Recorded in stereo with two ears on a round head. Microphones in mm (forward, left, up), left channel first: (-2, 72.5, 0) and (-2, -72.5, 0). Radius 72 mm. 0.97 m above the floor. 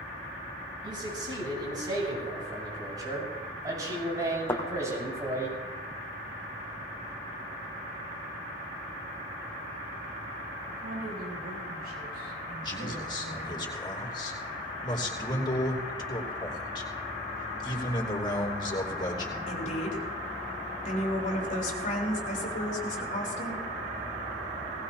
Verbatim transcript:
He succeeded in saving her from the torture, but she remained in prison for a Jesus and his cross must dwindle to a point, even in the realms of legend. Indeed. And you were one of those friends, I suppose, Mister Austin?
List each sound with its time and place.
0.8 s a man speaking: 25° right (ahead or behind), 8.5 m; by 5.5 s 15° right (ahead or behind), 5 m
4.5 s a thud: 15° left (ahead or behind), 2 m
10.7 s a woman speaking: 60° right (ahead or behind), 9 m
12.6 s a man speaking: 25° left (ahead or behind), 3 m
19.5 s a woman speaking: 50° left (ahead or behind), 4 m